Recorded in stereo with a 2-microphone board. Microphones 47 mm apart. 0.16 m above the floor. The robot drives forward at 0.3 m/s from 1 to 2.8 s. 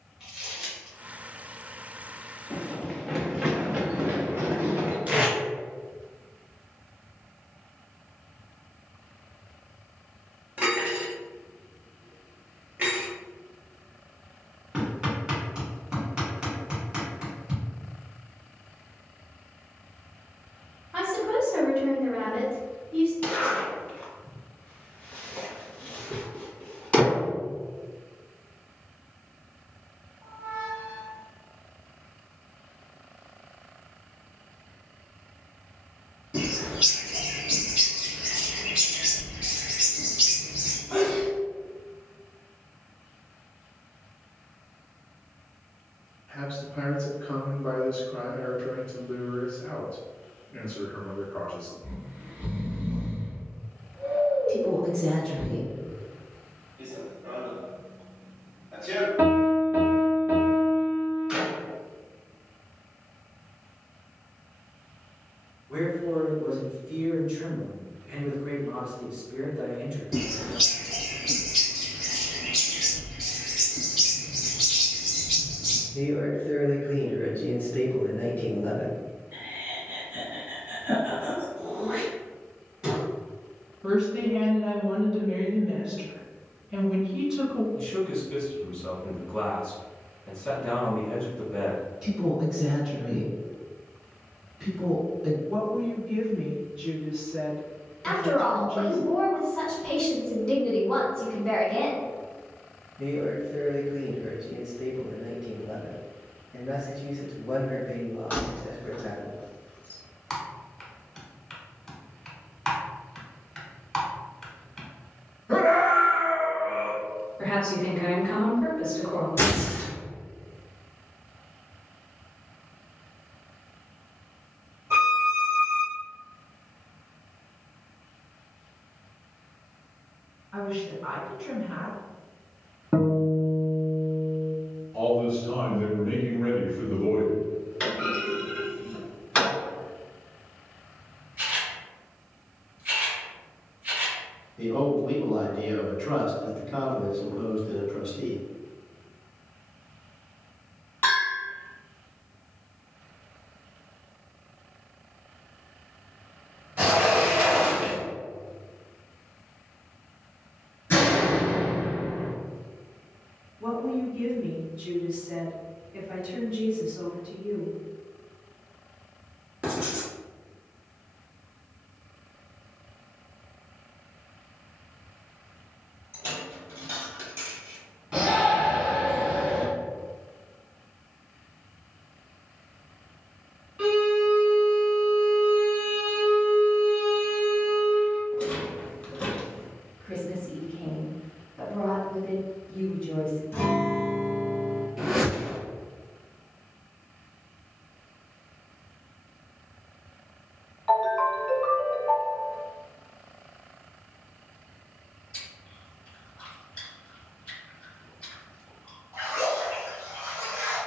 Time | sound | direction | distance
0.2 | crumpling | 15° right (ahead or behind) | 1.3 m
2.5 | running footsteps | 30° left (ahead or behind) | 0.5 m
5.1 | tape being pulled | 35° right (ahead or behind) | 0.8 m
10.6 | cutlery clinking | 35° right (ahead or behind) | 1.3 m
14.7 | hammering | 25° right (ahead or behind) | 1.3 m
20.9 | a woman speaking | 20° right (ahead or behind) | 1.2 m
23.2 | a zipper | 30° left (ahead or behind) | 1.5 m
30.2 | a squeak | 55° right (ahead or behind) | 0.8 m
36.3 | a bird | 35° right (ahead or behind) | 1.1 m
40.9 | a sneeze | 15° left (ahead or behind) | 1.2 m
46.3 | a man speaking | 20° left (ahead or behind) | 1.3 m
51.8 | snoring | 30° right (ahead or behind) | 1.9 m
54.5 | a woman speaking | 10° left (ahead or behind) | 1.5 m
56.8 | running footsteps | 70° right (ahead or behind) | 1.1 m
59.2 | a piano | 55° right (ahead or behind) | 0.8 m
61.3 | a clap | 20° right (ahead or behind) | 1.1 m
65.7 | a man speaking | 25° right (ahead or behind) | 1.5 m
70.1 | a bird | centre (ahead or behind) | 1.8 m
75.9 | a man speaking | 40° left (ahead or behind) | 1.3 m
79.3 | laughter | 45° right (ahead or behind) | 1.5 m
81.6 | throat clearing | 20° right (ahead or behind) | 1.3 m
83.8 | a woman speaking | 15° right (ahead or behind) | 1.3 m
87.8 | a man speaking | 15° left (ahead or behind) | 1.1 m
92.0 | a woman speaking | 10° right (ahead or behind) | 1.4 m
95.5 | a woman speaking | 20° right (ahead or behind) | 1.3 m
98.0 | a woman speaking | 15° left (ahead or behind) | 1.0 m
103.0 | a man speaking | 15° right (ahead or behind) | 1.3 m
108.3 | keys jangling | 40° left (ahead or behind) | 1.0 m
110.3 | typing on a keyboard | 10° left (ahead or behind) | 0.5 m
115.5 | a scream | 15° left (ahead or behind) | 2.0 m
117.4 | a woman speaking | 25° left (ahead or behind) | 1.3 m
119.4 | tearing paper | 55° left (ahead or behind) | 1.0 m
124.9 | a violin | 85° right | 1.1 m
130.5 | a woman speaking | 15° right (ahead or behind) | 1.1 m
132.9 | a guitar | 30° right (ahead or behind) | 0.6 m
134.9 | a man speaking | 15° left (ahead or behind) | 1.1 m
137.8 | a clunk | 20° left (ahead or behind) | 1.7 m
141.4 | a camera shutter | 45° right (ahead or behind) | 1.5 m
144.6 | a man speaking | 15° left (ahead or behind) | 1.1 m
151.0 | a bell | 50° left (ahead or behind) | 1.1 m
156.8 | a sliding door | 45° right (ahead or behind) | 1.5 m
160.9 | a door slam | 55° left (ahead or behind) | 1.3 m
163.6 | a woman speaking | 25° right (ahead or behind) | 1.6 m
169.6 | writing | 35° right (ahead or behind) | 1.1 m
176.1 | a dropped coin | 60° right (ahead or behind) | 1.4 m
178.1 | a shout | 25° right (ahead or behind) | 1.3 m
183.8 | a violin | 25° right (ahead or behind) | 0.9 m
188.3 | a rattle | 25° left (ahead or behind) | 0.7 m
190.0 | a woman speaking | 25° left (ahead or behind) | 1.9 m
193.5 | a guitar | 50° left (ahead or behind) | 1.0 m
195.0 | a whoosh | 5° right (ahead or behind) | 0.6 m
200.9 | a ringtone | 5° left (ahead or behind) | 0.7 m
205.3 | chewing | 25° left (ahead or behind) | 2.0 m
209.1 | a splash | 75° right (ahead or behind) | 1.0 m